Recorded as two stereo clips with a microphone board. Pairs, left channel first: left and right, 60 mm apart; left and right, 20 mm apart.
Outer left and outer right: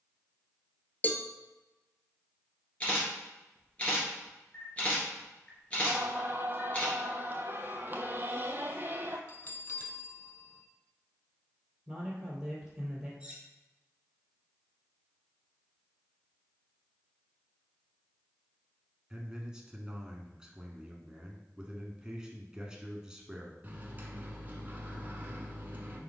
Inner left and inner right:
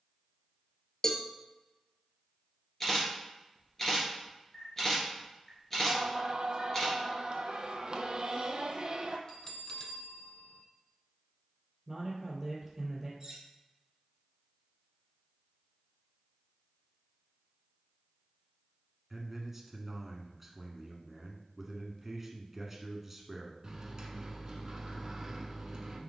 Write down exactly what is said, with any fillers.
Mario Kart in the deck. Ten minutes to nine, exclaimed the young man, with an impatient gesture of despair.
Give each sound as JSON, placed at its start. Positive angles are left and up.
{"t": 1.0, "sound": "a cowbell", "side_deg": 30, "distance_m": 0.7}
{"t": 2.8, "sound": "a camera shutter", "side_deg": 25, "distance_m": 2.5}
{"t": 5.8, "sound": "singing", "side_deg": -35, "distance_m": 0.8}
{"t": 9.3, "sound": "a bell", "side_deg": 35, "distance_m": 0.7}
{"t": 11.9, "sound": "a man speaking", "side_deg": -5, "distance_m": 2.5}
{"t": 13.2, "sound": "cutlery clinking", "side_deg": -15, "distance_m": 2.0}
{"t": 19.1, "sound": "a man speaking", "side_deg": -10, "distance_m": 1.2}
{"t": 23.6, "sound": "a microwave", "side_deg": -30, "distance_m": 1.3}